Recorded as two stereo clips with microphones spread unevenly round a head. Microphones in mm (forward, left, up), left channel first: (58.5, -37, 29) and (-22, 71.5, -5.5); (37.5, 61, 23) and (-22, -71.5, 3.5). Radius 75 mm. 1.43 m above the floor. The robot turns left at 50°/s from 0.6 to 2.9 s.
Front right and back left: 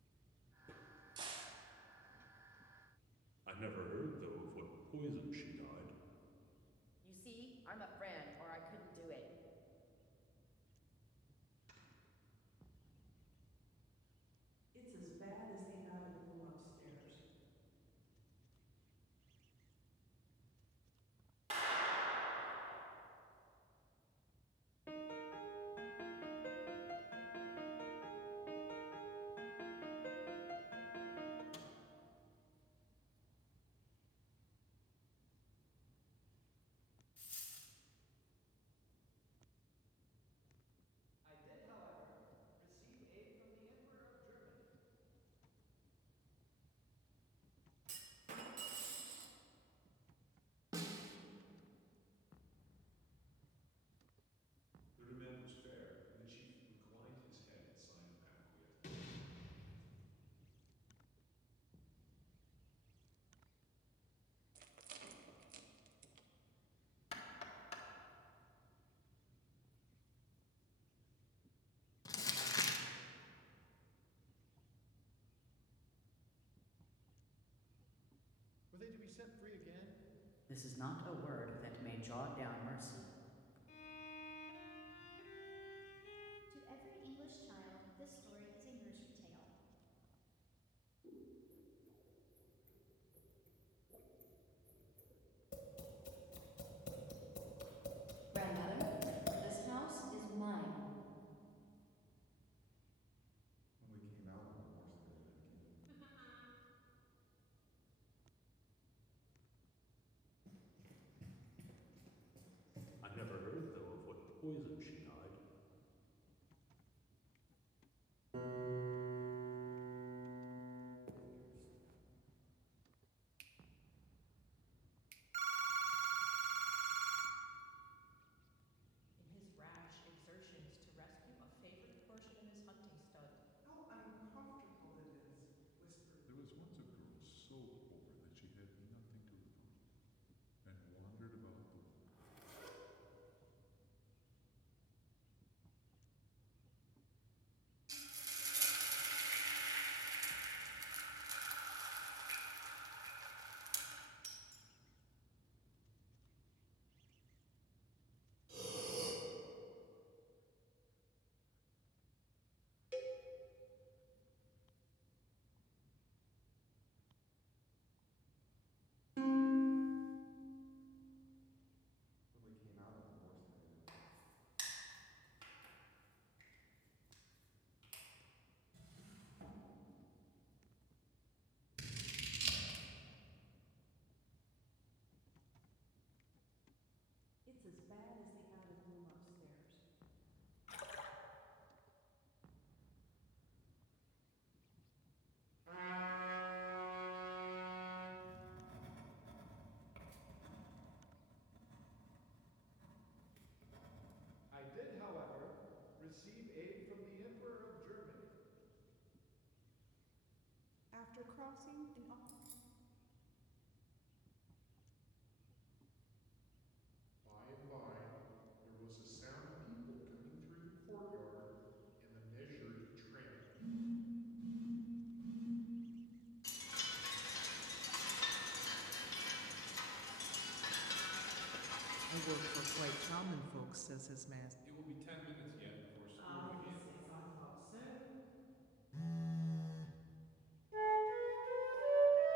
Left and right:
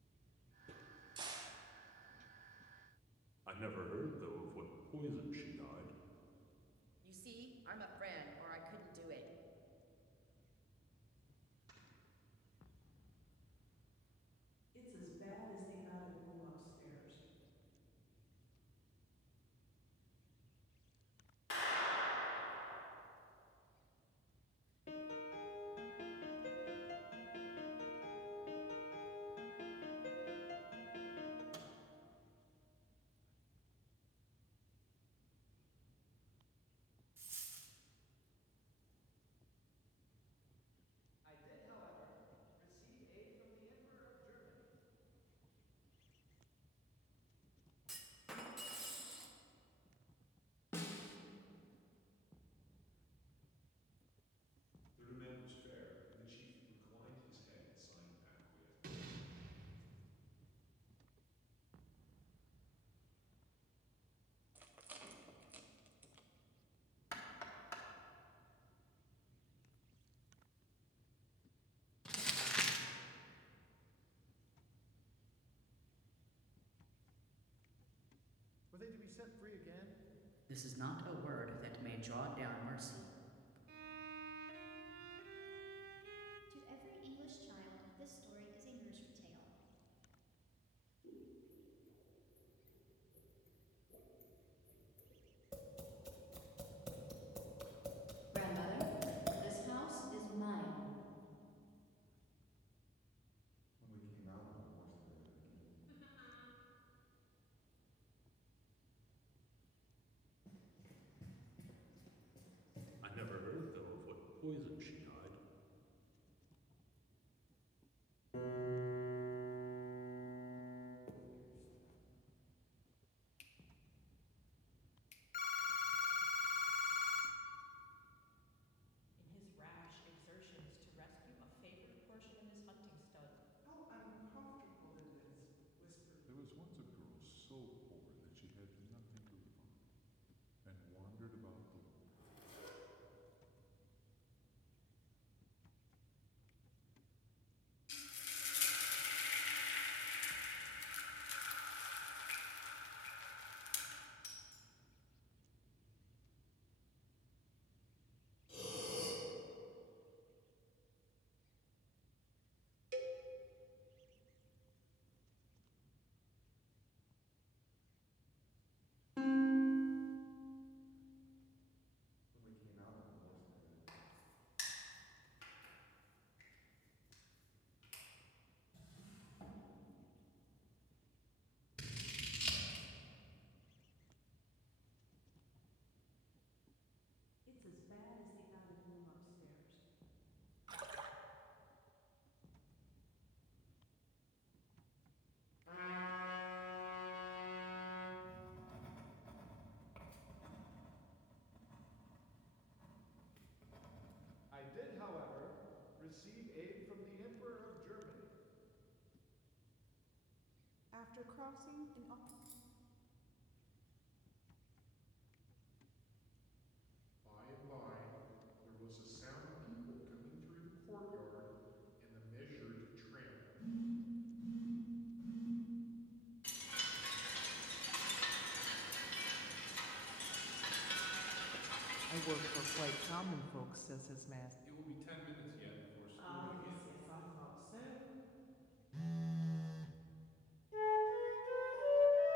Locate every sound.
0.7 s a crack: 145° right, 0.7 m; by 1.6 s 170° left, 0.7 m
3.5 s a man speaking: 170° left, 1.0 m
7.0 s a woman speaking: 135° right, 0.9 m
11.7 s snoring: 175° left, 1.8 m
14.7 s a woman speaking: 95° left, 4.5 m
21.5 s a clap: 80° left, 3 m
24.9 s a piano: 20° left, 0.8 m
31.5 s a microwave: 45° right, 0.9 m
37.2 s a dropped coin: 40° right, 1.0 m
41.2 s a man speaking: 85° left, 2.0 m
47.9 s a clunk: 160° left, 1.1 m
50.7 s a snare drum: 60° left, 0.8 m
55.0 s a man speaking: 100° left, 4.5 m
58.8 s an explosion: 85° right, 0.9 m
64.5 s a rattle: 165° left, 0.6 m
67.1 s knocking: 10° right, 1.3 m
72.0 s crumpling: 10° right, 0.8 m
78.7 s a man speaking: 170° left, 0.8 m
80.5 s a man speaking: 130° right, 1.1 m
83.7 s a violin: 105° right, 0.5 m
86.5 s a woman speaking: 160° right, 1.4 m
91.0 s scissors: 45° left, 1.5 m
95.5 s tapping: 25° right, 1.5 m
98.3 s a woman speaking: 80° left, 3 m
103.8 s a man speaking: 115° left, 2.5 m
105.9 s laughter: 55° left, 1.8 m
110.5 s running footsteps: 130° left, 2 m; by 113.8 s 25° left, 2.0 m
113.0 s a man speaking: 130° right, 1.1 m
118.3 s a piano: 70° left, 0.9 m
121.1 s a finger snap: 100° left, 0.6 m
125.3 s a phone ringing: 85° left, 0.7 m
129.2 s a woman speaking: 15° left, 2.0 m
133.6 s a woman speaking: 120° left, 4.5 m
136.3 s a man speaking: 45° right, 0.8 m
142.1 s a zipper: 25° left, 2.0 m
147.9 s frying: 65° left, 1.0 m
154.2 s breaking glass: 80° left, 1.8 m
158.5 s breathing: 120° left, 2.5 m
162.9 s a cowbell: 155° right, 1.1 m
169.2 s a guitar: 155° left, 1.4 m
172.3 s a man speaking: 75° left, 3 m
173.9 s a crack: 70° left, 2.5 m
178.7 s a drawer: 115° left, 2 m
181.8 s scissors: 145° left, 1.4 m
187.5 s a woman speaking: 70° left, 1.1 m
190.7 s a splash: 50° right, 0.6 m
195.7 s a trumpet: 105° left, 1.4 m
198.2 s writing: 145° left, 1.2 m
204.5 s a man speaking: 155° left, 1.2 m
210.9 s a woman speaking: 175° right, 0.6 m
212.3 s keys jangling: 155° left, 1.1 m
217.2 s a man speaking: 150° left, 3 m
223.6 s a phone buzzing: 135° left, 3 m
226.4 s a chime: 5° right, 1.1 m
232.1 s a woman speaking: 145° left, 0.5 m
234.6 s a man speaking: 95° left, 1.9 m
236.2 s a woman speaking: 150° left, 1.9 m
238.9 s a phone buzzing: 15° right, 0.6 m
240.7 s a flute: 110° left, 1.5 m